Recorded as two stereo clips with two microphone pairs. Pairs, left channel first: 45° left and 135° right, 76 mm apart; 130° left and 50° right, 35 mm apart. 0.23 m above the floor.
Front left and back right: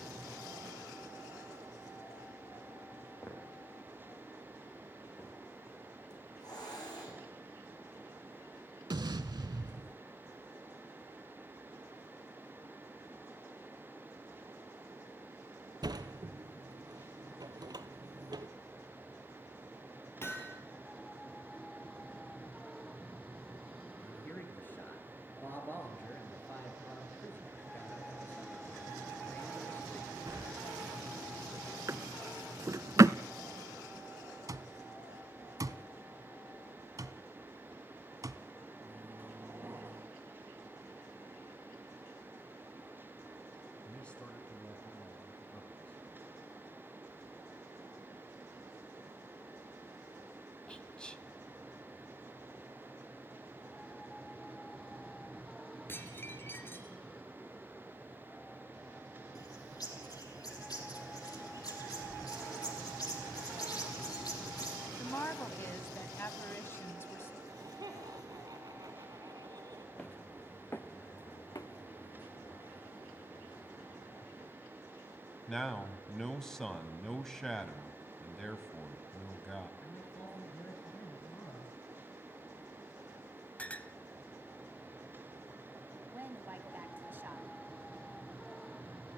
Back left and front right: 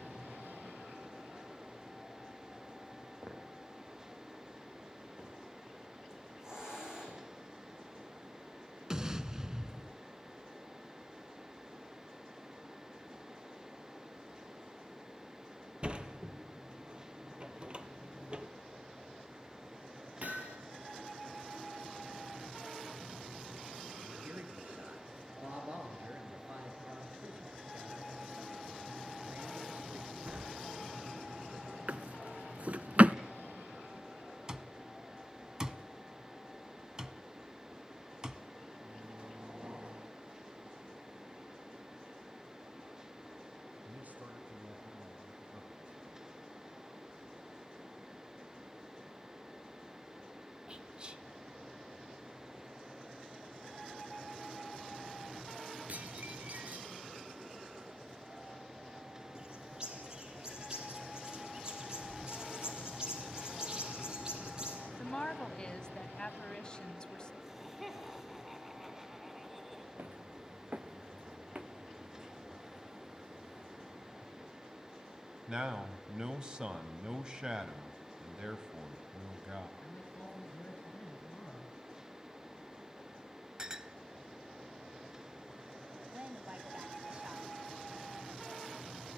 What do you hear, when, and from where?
3.2 s footsteps: 15° right, 7.5 m; by 7.1 s 5° right, 9.5 m
6.1 s a hiss: 20° left, 7.5 m
8.9 s an explosion: 120° right, 0.6 m
15.8 s a sliding door: 110° right, 1.3 m
20.2 s hammering: 10° right, 3.5 m
24.0 s a man speaking: 15° right, 4 m
30.2 s a sliding door: 80° right, 7.5 m
31.9 s a drawer: 90° right, 0.6 m
34.5 s an alarm clock: 120° right, 1.2 m
38.8 s a microwave: 80° right, 1.5 m
43.9 s a man speaking: 25° right, 3 m
50.7 s whispering: 20° right, 1.1 m
55.9 s dishes clattering: 10° right, 3 m
59.4 s a bird: 15° left, 5 m
65.0 s a woman speaking: 85° left, 1.2 m
67.4 s laughter: 135° right, 2.5 m
70.0 s footsteps: 25° right, 1.7 m; by 74.5 s 55° left, 2 m
75.5 s a man speaking: 25° right, 1.7 m
79.8 s a man speaking: 100° left, 3.5 m
83.6 s a clink: 5° right, 0.6 m
86.1 s a woman speaking: 85° right, 1.2 m